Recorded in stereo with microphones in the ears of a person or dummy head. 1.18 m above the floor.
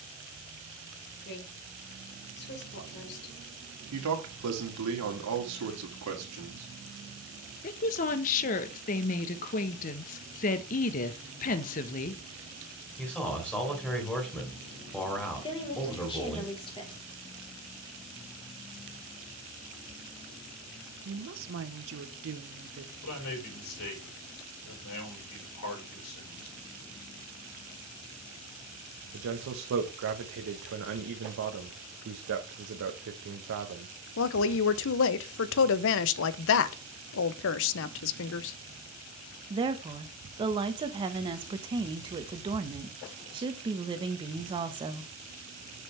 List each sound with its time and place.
1.2 s a woman speaking: 55° left (ahead or behind), 3.5 m
3.9 s a man speaking: 80° right, 2.5 m
7.6 s a woman speaking: 45° left (ahead or behind), 1.1 m
13.0 s a man speaking: 5° left (ahead or behind), 3 m
15.4 s a woman speaking: 30° left (ahead or behind), 3.5 m
21.1 s a woman speaking: 60° right (ahead or behind), 1.1 m
23.0 s a man speaking: 85° left, 4.5 m
29.1 s a man speaking: 65° right (ahead or behind), 1.1 m
34.2 s a woman speaking: 55° left (ahead or behind), 0.7 m
39.5 s a woman speaking: 25° right (ahead or behind), 1.2 m